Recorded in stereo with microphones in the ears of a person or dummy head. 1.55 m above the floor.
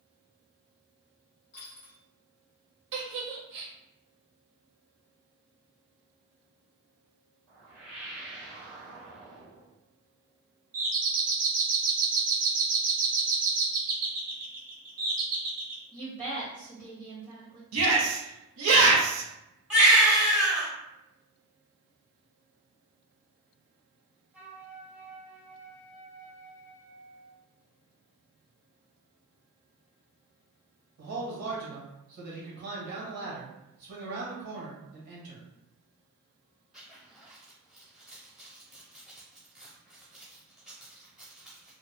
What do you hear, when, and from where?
1.5 s a dropped coin: 25° left (ahead or behind), 1.0 m
2.9 s a giggle: 60° right (ahead or behind), 0.6 m
7.5 s a whoosh: 10° right (ahead or behind), 1.8 m
10.7 s a doorbell: 35° right (ahead or behind), 0.6 m
15.9 s a woman speaking: 5° left (ahead or behind), 1.3 m
17.7 s a shout: 85° right, 0.9 m
19.7 s a baby crying: 10° right (ahead or behind), 1.6 m
24.3 s a flute: 5° right (ahead or behind), 0.7 m
31.0 s a man speaking: 55° right (ahead or behind), 1.5 m
36.7 s a zipper: centre (ahead or behind), 0.7 m